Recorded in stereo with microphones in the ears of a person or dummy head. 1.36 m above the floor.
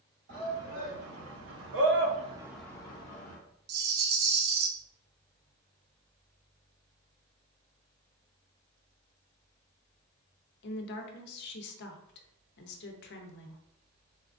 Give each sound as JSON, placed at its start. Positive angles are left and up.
{"t": 0.3, "sound": "a shout", "side_deg": -80, "distance_m": 1.9}
{"t": 3.7, "sound": "a rattle", "side_deg": -50, "distance_m": 0.6}
{"t": 10.6, "sound": "a woman speaking", "side_deg": 65, "distance_m": 0.7}